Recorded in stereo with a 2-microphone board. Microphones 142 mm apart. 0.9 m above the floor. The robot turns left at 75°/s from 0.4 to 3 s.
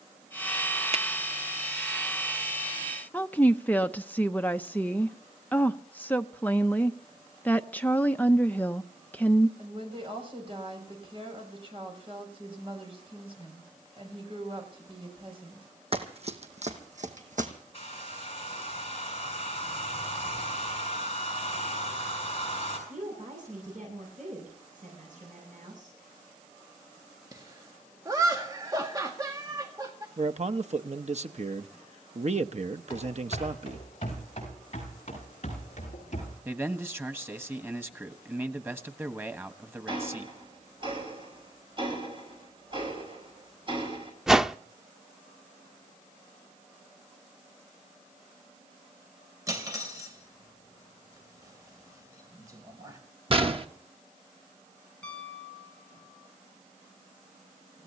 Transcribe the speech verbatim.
How can you fail to see what I see? Oh, so plainly, that Charlie Underhill can... And when they also died, the care of the child fell to his mother's kinsman, and he grew up to be a peasant. You advised me to get more food, said Master Meadow Mouse. Whereupon the footman disappeared, reappeared, presenting Sloppy. They then discharged Stacy and his crew, and made the best of their way out of the Red Sea.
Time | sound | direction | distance
0.9 | a finger snap | 45° right (ahead or behind) | 0.6 m
3.1 | a woman speaking | 10° left (ahead or behind) | 0.7 m
9.6 | a woman speaking | 40° right (ahead or behind) | 6 m
15.9 | running footsteps | 45° right (ahead or behind) | 2.5 m
17.7 | a hair dryer | 45° left (ahead or behind) | 7 m
22.9 | a woman speaking | 65° right (ahead or behind) | 8 m
27.3 | laughter | 25° right (ahead or behind) | 1.7 m
30.2 | a man speaking | 50° right (ahead or behind) | 0.9 m
32.9 | running footsteps | 35° left (ahead or behind) | 6 m
36.5 | a man speaking | 15° right (ahead or behind) | 1.3 m
39.9 | ticking | 35° right (ahead or behind) | 5.5 m
44.3 | a whoosh | 5° right (ahead or behind) | 0.5 m
49.5 | cutlery clinking | 25° right (ahead or behind) | 3 m
53.3 | a gunshot | 40° right (ahead or behind) | 1.2 m
55.0 | a piano | 5° left (ahead or behind) | 3 m